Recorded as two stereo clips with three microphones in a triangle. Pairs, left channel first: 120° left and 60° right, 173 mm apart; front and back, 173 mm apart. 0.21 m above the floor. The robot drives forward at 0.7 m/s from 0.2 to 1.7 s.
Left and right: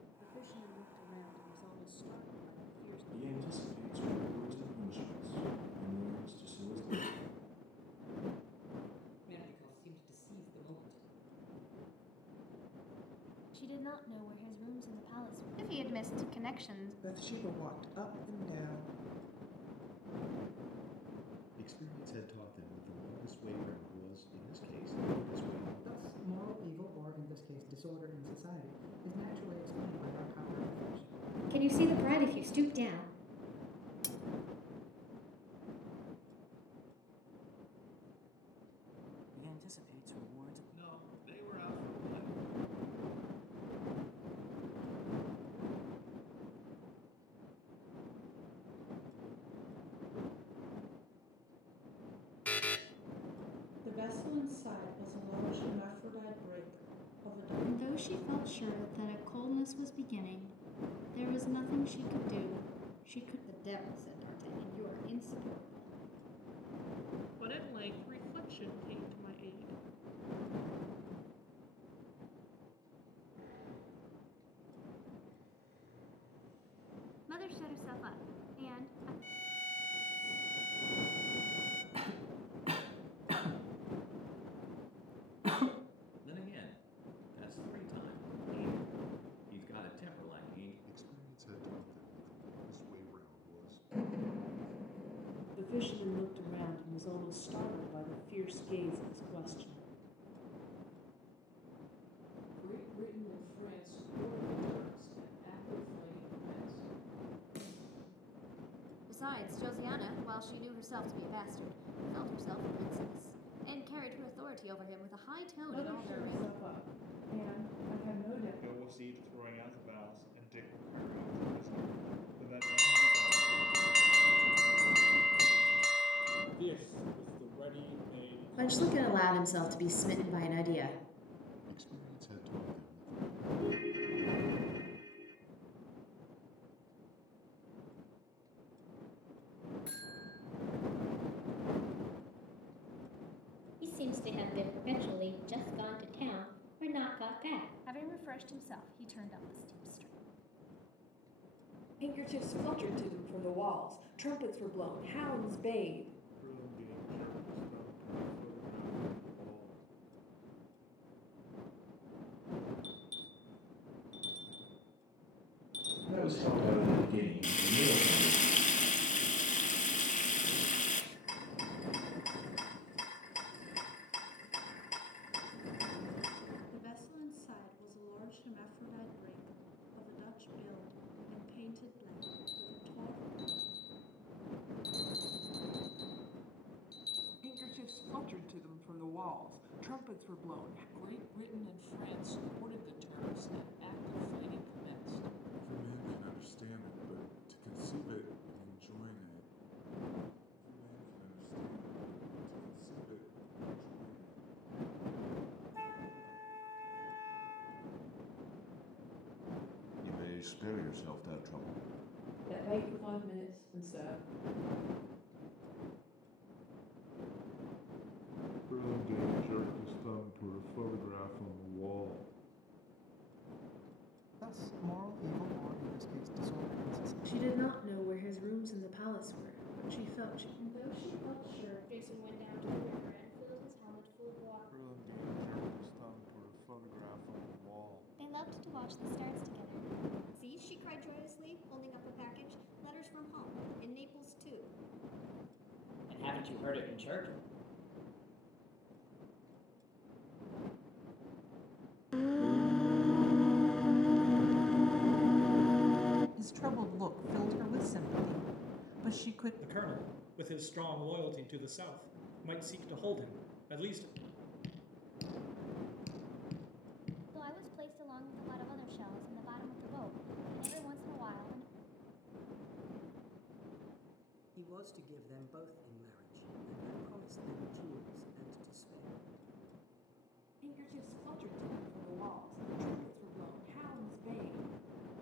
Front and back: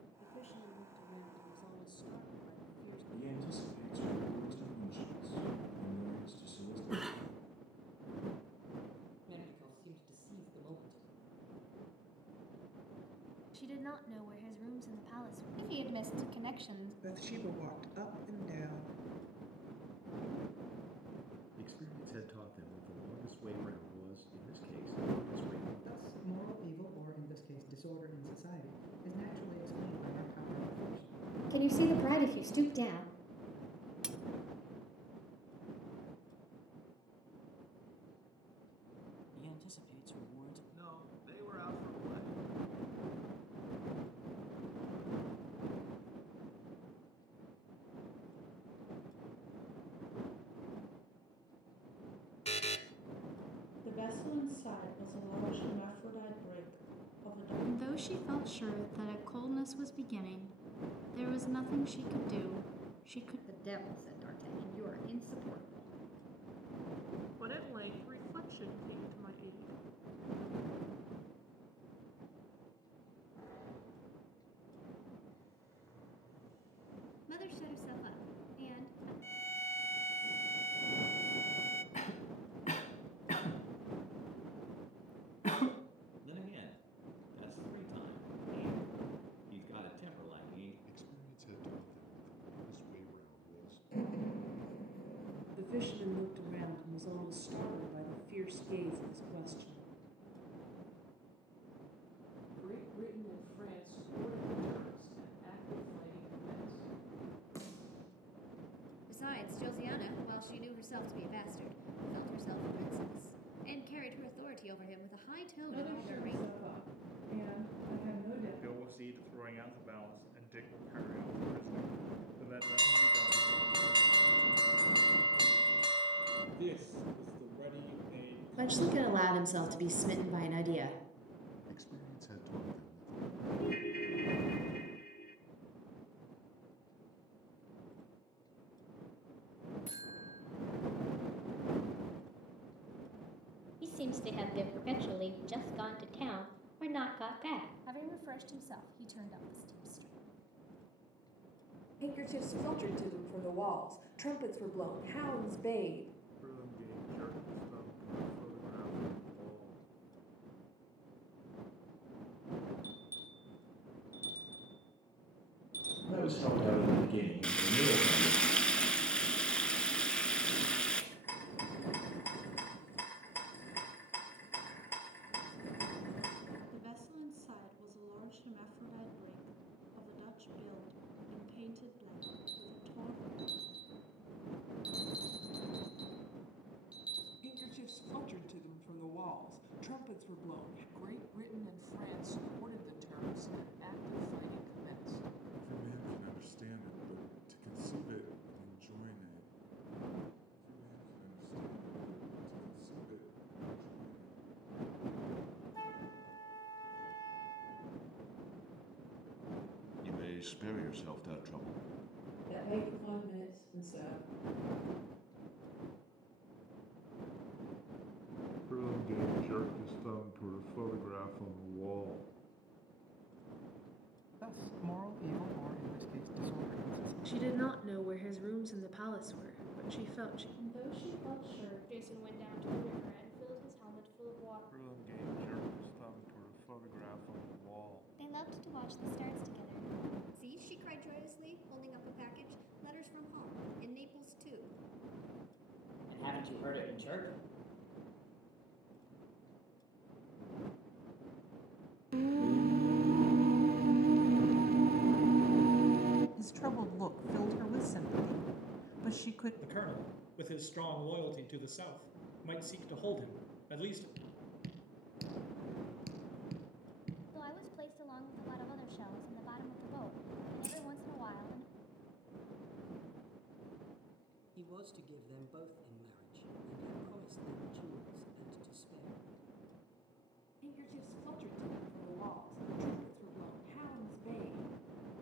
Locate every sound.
0.2 s a woman speaking: 45° left, 3.5 m; by 3.0 s 60° left, 3 m
3.1 s a man speaking: 15° right, 6.5 m
6.9 s a cough: 90° left, 2.0 m
9.3 s a man speaking: 115° left, 5.5 m
13.5 s a woman speaking: 90° left, 1.1 m
15.6 s a woman speaking: 145° right, 1.8 m
17.0 s a woman speaking: straight behind, 3 m
21.6 s a man speaking: 100° left, 1.9 m
25.9 s a man speaking: 5° right, 3 m
31.5 s a woman speaking: 70° right, 4 m
34.0 s cutlery clinking: 105° left, 0.5 m
39.4 s a man speaking: straight ahead, 1.2 m
40.7 s a man speaking: 110° left, 2.5 m
52.5 s a buzzer: 40° left, 1.2 m
53.9 s a woman speaking: 40° right, 7 m
57.6 s a woman speaking: 90° left, 1.8 m
63.5 s a woman speaking: 80° left, 3 m
67.4 s a woman speaking: 110° left, 1.9 m
73.4 s a sliding door: 75° right, 7.5 m
77.3 s a woman speaking: 20° left, 1.9 m
79.2 s a violin: 75° right, 0.8 m
81.9 s a cough: 25° right, 1.4 m
86.2 s a man speaking: 140° left, 2.0 m
90.9 s a man speaking: 5° left, 2 m
93.9 s a door slam: 25° left, 3 m
95.6 s a woman speaking: 170° left, 5 m
102.6 s a woman speaking: 80° left, 8 m
107.5 s a snare drum: 75° right, 6.5 m
109.1 s a woman speaking: 5° left, 1.7 m
115.7 s a woman speaking: 175° left, 4.5 m
118.6 s a man speaking: 105° right, 3 m
122.6 s an alarm: 145° right, 1.0 m
126.6 s a man speaking: straight behind, 5.5 m
128.6 s a woman speaking: 145° left, 3.5 m
131.7 s a man speaking: 55° right, 1.2 m
133.6 s a ringtone: straight ahead, 1.4 m
139.9 s a buzzer: 50° right, 5.5 m
143.8 s a woman speaking: 95° right, 6.5 m
147.9 s a woman speaking: 170° right, 1.5 m
152.0 s a woman speaking: 75° left, 4 m
156.4 s a man speaking: 110° left, 1.8 m
162.8 s a bell: 105° right, 4 m
166.1 s a man speaking: 55° right, 8 m
167.4 s frying: 85° left, 2 m
171.1 s a rattle: 75° left, 4 m
176.7 s a woman speaking: 140° left, 2.5 m
182.2 s a bell: 95° left, 8.5 m
187.4 s a woman speaking: 20° left, 1.7 m
190.9 s a woman speaking: 125° left, 1.8 m
195.6 s a man speaking: 165° left, 2.5 m
200.6 s a man speaking: 155° left, 6.5 m
205.7 s a flute: 15° right, 1.6 m
210.0 s a man speaking: 85° left, 1.5 m
212.5 s a woman speaking: 35° left, 7 m
218.7 s a man speaking: 85° left, 1.5 m
224.4 s a man speaking: 110° right, 1.2 m
227.2 s a woman speaking: 90° left, 3 m
230.6 s a woman speaking: 90° left, 6 m
231.9 s a woman speaking: 95° right, 7 m
234.7 s a man speaking: 70° right, 1.0 m
238.2 s a woman speaking: 25° right, 1.4 m
240.3 s a woman speaking: 160° left, 2 m
246.1 s a man speaking: 65° left, 6 m
252.1 s singing: 155° right, 0.6 m
256.4 s a woman speaking: 35° right, 1.0 m
259.6 s a man speaking: 30° right, 3 m
264.2 s tapping: 155° left, 2.5 m
267.3 s a woman speaking: 35° right, 1.0 m
270.6 s scissors: 30° left, 8 m
274.6 s a man speaking: 130° right, 2.5 m
280.6 s a woman speaking: 30° right, 1.8 m